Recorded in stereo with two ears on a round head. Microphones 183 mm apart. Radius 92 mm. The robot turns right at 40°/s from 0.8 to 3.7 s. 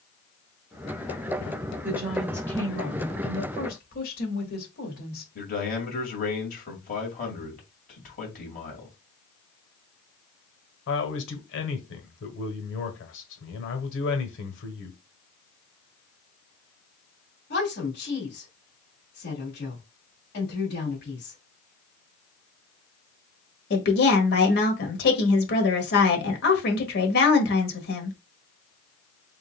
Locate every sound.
1.8 s a woman speaking: 15° right, 2 m; by 5.2 s 60° left, 2 m
5.3 s a man speaking: 40° left (ahead or behind), 2 m
10.9 s a man speaking: 60° left (ahead or behind), 1.5 m
17.5 s a woman speaking: 50° left (ahead or behind), 2.5 m
23.7 s a woman speaking: 50° left (ahead or behind), 1.5 m